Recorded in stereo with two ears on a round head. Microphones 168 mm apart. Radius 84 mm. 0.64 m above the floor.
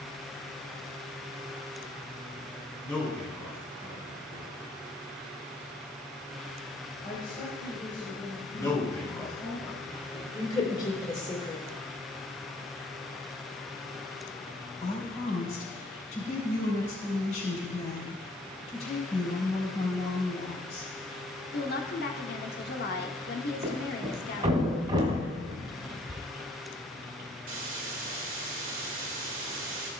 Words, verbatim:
No. No. You couldn't keep it a secret. I promised to give you an explanation, Japan, to take me on one of my long walks. He will not come back again until July, when he is to marry Miss Gower.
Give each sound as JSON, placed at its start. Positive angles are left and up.
{"t": 2.8, "sound": "a man speaking", "side_deg": 5, "distance_m": 4.5}
{"t": 7.0, "sound": "a woman speaking", "side_deg": 20, "distance_m": 3.5}
{"t": 8.6, "sound": "a man speaking", "side_deg": 15, "distance_m": 5.0}
{"t": 10.3, "sound": "a woman speaking", "side_deg": 20, "distance_m": 2.5}
{"t": 14.8, "sound": "a woman speaking", "side_deg": 35, "distance_m": 3.5}
{"t": 21.5, "sound": "a woman speaking", "side_deg": 55, "distance_m": 1.3}
{"t": 23.6, "sound": "a thud", "side_deg": -25, "distance_m": 2.0}
{"t": 27.5, "sound": "a hiss", "side_deg": -50, "distance_m": 2.5}